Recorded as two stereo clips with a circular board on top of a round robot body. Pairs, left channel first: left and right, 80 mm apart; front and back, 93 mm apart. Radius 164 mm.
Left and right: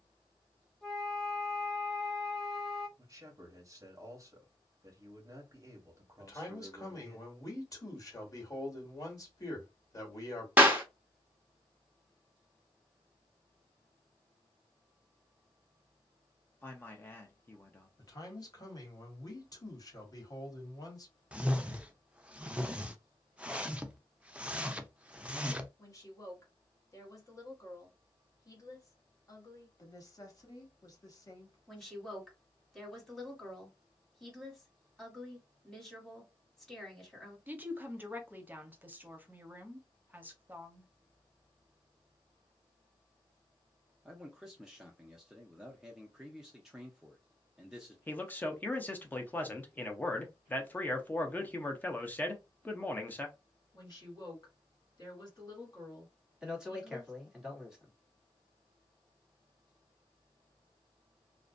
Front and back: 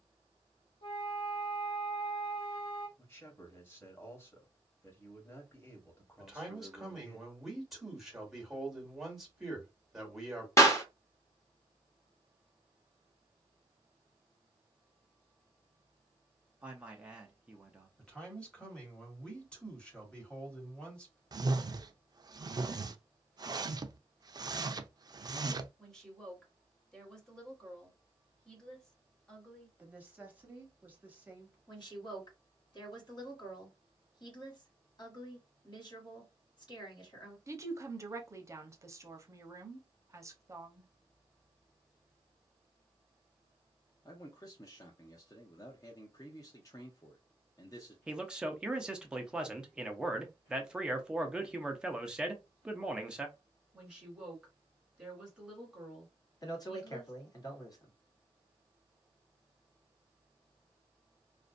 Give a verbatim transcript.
But Shepard had said also that he would not be able to cross the river. The time is coming when we too shall behold in one spirit that we are... I might add, he went on. The time is coming when we too shall behold in one spirit... When she woke, there was the little girl, heedless, ugly. The necessity was the same. When she woke, there was the little girl, heedless, ugly, miserable, staring at her own. Did you come directly down to the store from your room? Asked Thong. I went Christmas shopping yesterday without having previously trained for it. And this is... He looked so irresistibly pleasant, in a word, that three or four good-humored fellows said, "Good morning, sir." When she woke, there was the little girl. The notes away carefully, and don't lose them.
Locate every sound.
0.8 s a flute: 5° left, 1.0 m
3.0 s a man speaking: 60° right, 1.1 m
6.2 s a man speaking: 95° left, 1.7 m
10.6 s a clap: 35° right, 1.1 m
16.6 s a man speaking: 115° left, 0.8 m
18.0 s a man speaking: 75° left, 1.5 m
21.3 s a whoosh: 160° right, 0.6 m
25.8 s a woman speaking: 80° left, 1.7 m
29.8 s a woman speaking: 110° left, 1.5 m
31.7 s a woman speaking: 10° left, 1.9 m
37.5 s a woman speaking: 145° right, 0.9 m
44.0 s a man speaking: 10° right, 0.8 m
48.1 s a man speaking: 115° left, 0.9 m
53.7 s a woman speaking: 105° left, 1.9 m
56.4 s a man speaking: 10° right, 1.8 m